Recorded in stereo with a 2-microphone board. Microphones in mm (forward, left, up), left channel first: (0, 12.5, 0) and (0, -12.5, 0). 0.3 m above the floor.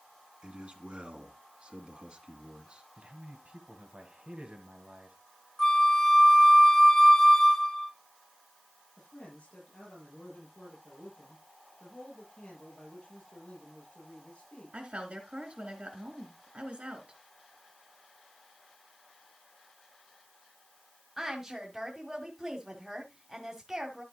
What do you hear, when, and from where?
0.4 s a man speaking: 50° right (ahead or behind), 2.5 m
3.0 s a man speaking: 55° right (ahead or behind), 1.9 m
5.6 s a flute: 25° left (ahead or behind), 1.2 m
9.0 s a man speaking: 45° left (ahead or behind), 6.5 m
14.7 s a woman speaking: 55° right (ahead or behind), 3 m
21.2 s a woman speaking: 15° right (ahead or behind), 1.8 m